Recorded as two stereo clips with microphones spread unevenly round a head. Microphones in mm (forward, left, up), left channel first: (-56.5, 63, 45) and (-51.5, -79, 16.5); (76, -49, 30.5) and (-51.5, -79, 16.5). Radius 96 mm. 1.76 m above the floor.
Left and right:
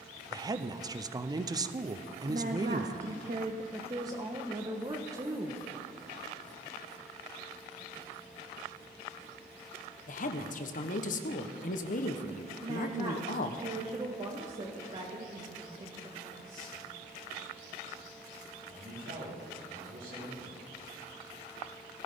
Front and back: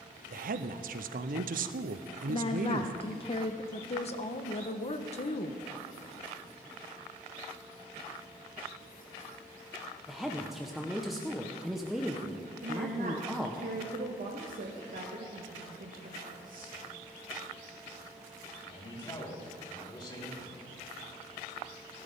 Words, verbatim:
The headmaster's gone into school and is waiting for you. Kid, but there's all the other work too. The headmaster's gone into school and is waiting for you. Not going to tell.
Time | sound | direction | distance
0.3 | a woman speaking | 155° right | 0.8 m
2.3 | a woman speaking | 30° right | 0.8 m
3.7 | a woman speaking | 10° right | 1.2 m
10.1 | a woman speaking | 100° left | 0.9 m
12.6 | a woman speaking | 145° right | 1.9 m
18.7 | a man speaking | 45° right | 4.5 m